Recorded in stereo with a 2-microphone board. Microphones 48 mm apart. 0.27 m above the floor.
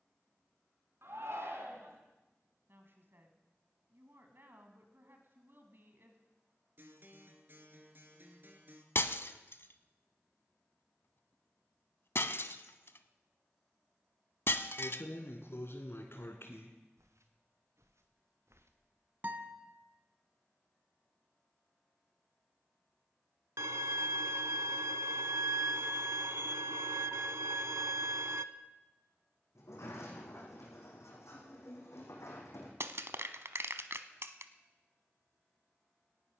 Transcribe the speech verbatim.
Now she said, "You aren't now, but perhaps you will be if..." Opening and closing my card key.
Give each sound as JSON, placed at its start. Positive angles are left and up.
{"t": 1.0, "sound": "a shout", "side_deg": -60, "distance_m": 2.5}
{"t": 2.7, "sound": "a woman speaking", "side_deg": -50, "distance_m": 2.0}
{"t": 6.8, "sound": "a guitar", "side_deg": -45, "distance_m": 2.0}
{"t": 8.9, "sound": "breaking glass", "side_deg": 55, "distance_m": 0.7}
{"t": 14.8, "sound": "keys jangling", "side_deg": 60, "distance_m": 2.0}
{"t": 17.0, "sound": "footsteps", "side_deg": -80, "distance_m": 2.5}
{"t": 19.2, "sound": "a guitar", "side_deg": -40, "distance_m": 1.3}
{"t": 23.6, "sound": "a violin", "side_deg": -75, "distance_m": 0.5}
{"t": 29.6, "sound": "a sliding door", "side_deg": 75, "distance_m": 5.0}
{"t": 32.8, "sound": "crushing", "side_deg": -65, "distance_m": 0.8}